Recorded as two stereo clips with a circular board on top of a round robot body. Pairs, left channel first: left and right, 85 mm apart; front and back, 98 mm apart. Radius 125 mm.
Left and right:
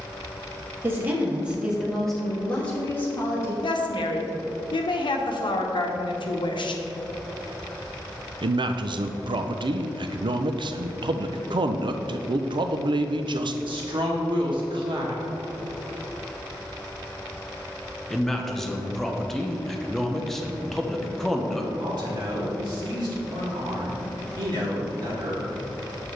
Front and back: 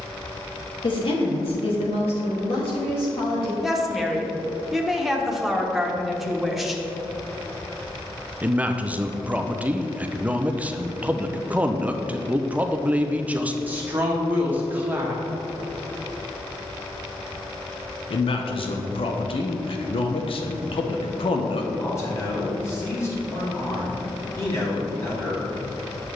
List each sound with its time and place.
0.8 s a woman speaking: 30° right, 2.5 m; by 3.5 s 35° left, 3 m
3.6 s a woman speaking: 90° left, 1.2 m
8.4 s a man speaking: 105° right, 0.5 m
13.7 s a woman speaking: 110° right, 1.8 m
18.1 s a man speaking: 5° left, 1.0 m
21.8 s a man speaking: 60° right, 3 m